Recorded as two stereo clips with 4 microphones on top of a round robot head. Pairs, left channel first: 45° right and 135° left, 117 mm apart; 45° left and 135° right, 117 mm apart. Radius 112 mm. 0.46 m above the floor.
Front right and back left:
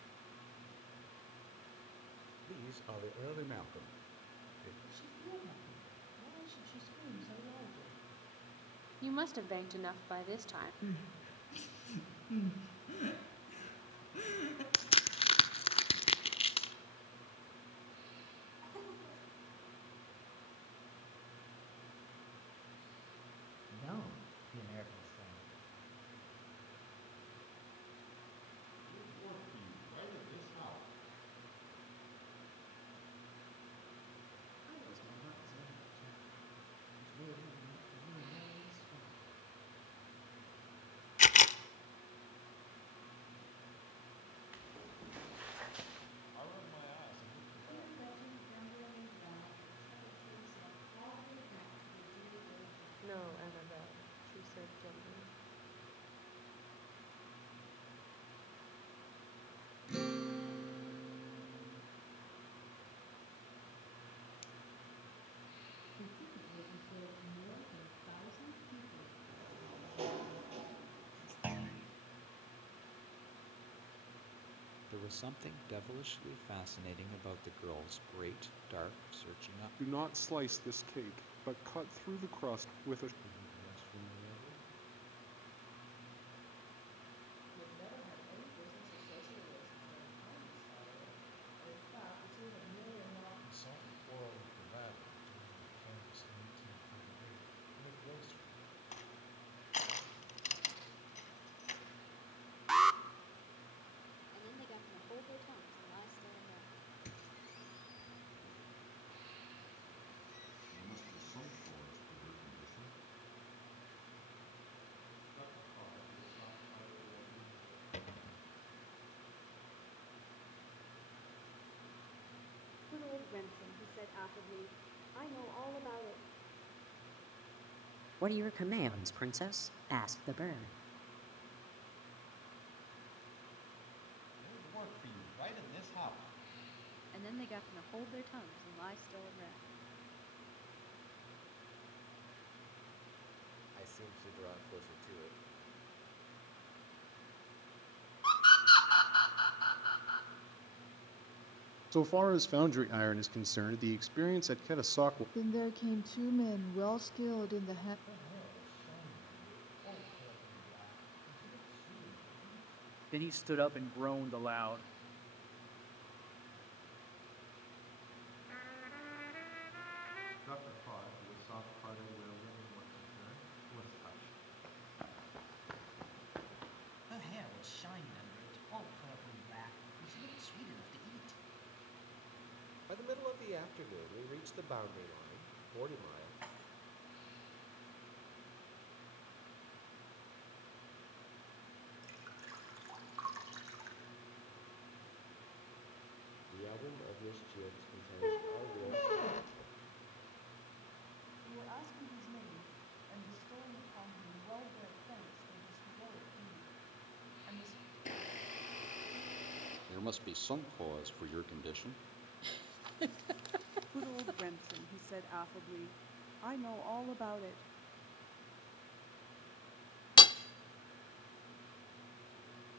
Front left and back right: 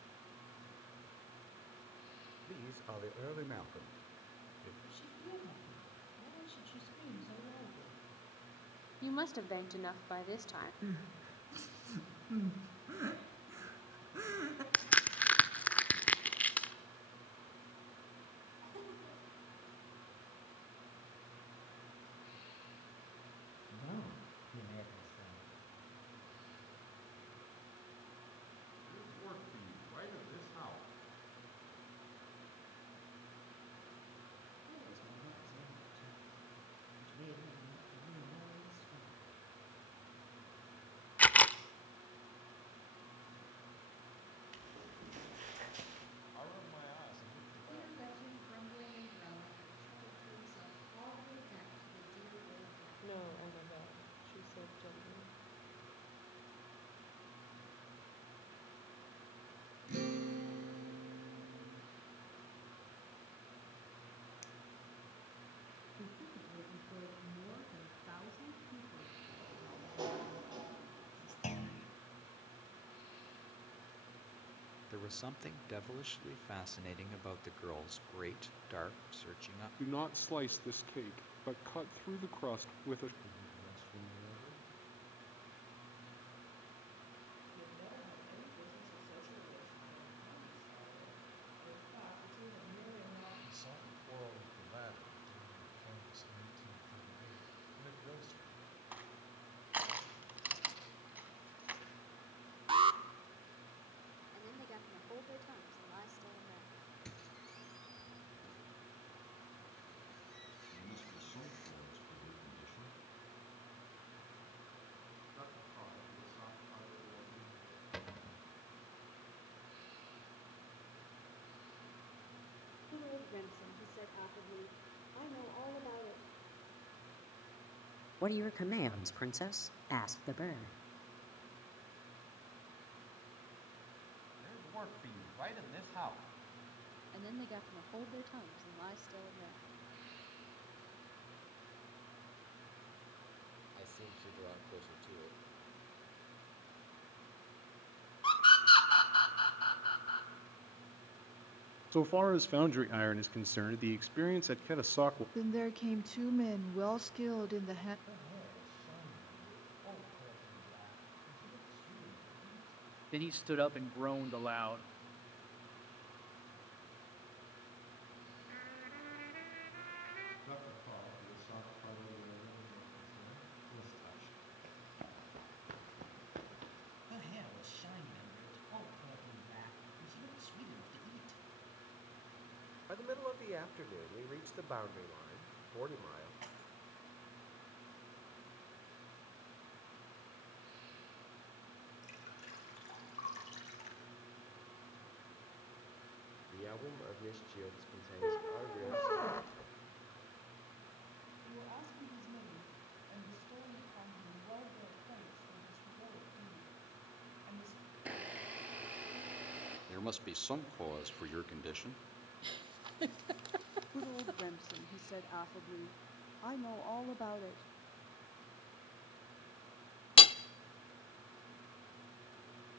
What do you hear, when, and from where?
2.5 s a man speaking: 150° left, 1.8 m; by 4.7 s 165° right, 2 m
4.8 s a woman speaking: 80° left, 4 m
9.0 s a woman speaking: 90° left, 1.8 m
10.8 s crying: 65° right, 3 m
14.7 s a crack: 30° right, 1.4 m
18.6 s laughter: 160° right, 5.5 m
23.7 s a man speaking: 40° left, 3.5 m
28.8 s a man speaking: 20° right, 8.5 m
34.7 s a woman speaking: 165° right, 8.5 m
41.2 s a camera shutter: 30° right, 0.5 m
44.5 s footsteps: 150° right, 7 m; by 46.1 s 140° right, 6.5 m
46.3 s a man speaking: 5° right, 4.5 m
47.7 s a woman speaking: 45° right, 9 m
53.0 s a woman speaking: 75° left, 2.5 m
59.9 s a guitar: 140° right, 1.8 m
64.4 s a finger snap: 20° right, 0.9 m
66.0 s a woman speaking: 60° right, 5 m
69.3 s a sliding door: 170° left, 6.5 m
71.4 s a clunk: 60° left, 3.5 m
74.9 s a man speaking: 130° left, 1.1 m
79.8 s a man speaking: 95° left, 1.0 m
83.2 s a man speaking: 170° left, 8.5 m
87.5 s a woman speaking: 110° right, 9 m
93.4 s a man speaking: 80° right, 3.5 m
98.9 s crushing: 55° right, 2.5 m
102.7 s an alarm: 140° right, 1.5 m
104.3 s a woman speaking: 75° right, 2 m
107.0 s a squeak: 40° right, 1.8 m
110.7 s a man speaking: 15° left, 5.5 m
115.3 s a man speaking: 70° right, 6.5 m
117.9 s a cupboard door: 45° right, 1.3 m
122.9 s a woman speaking: 30° left, 2 m
128.2 s a woman speaking: 90° left, 1.0 m
134.4 s a man speaking: 60° right, 3.5 m
137.1 s a woman speaking: 115° right, 1.1 m
143.8 s a man speaking: 165° right, 2 m
148.2 s a scream: straight ahead, 4 m
151.9 s a man speaking: 165° left, 0.8 m
155.3 s a woman speaking: 50° right, 0.8 m
158.1 s a man speaking: 80° right, 3.5 m
163.1 s a man speaking: 165° left, 0.9 m
168.5 s a trumpet: 125° right, 2 m
170.5 s a man speaking: 30° left, 6.5 m
174.6 s running footsteps: 125° right, 6 m; by 177.0 s 150° right, 5.5 m
177.1 s a man speaking: 135° right, 4 m
182.9 s a man speaking: 155° left, 1.7 m
186.4 s keys jangling: 150° right, 4 m
192.0 s dripping: 70° left, 7 m
196.5 s a man speaking: 40° right, 1.8 m
198.2 s a squeak: 25° right, 0.7 m
201.4 s a woman speaking: 165° right, 4.5 m
207.9 s a blender: 55° right, 5 m
209.9 s a man speaking: 145° left, 1.4 m
212.4 s a giggle: straight behind, 0.7 m
213.9 s a woman speaking: 75° left, 1.0 m
220.2 s hammering: 5° left, 0.6 m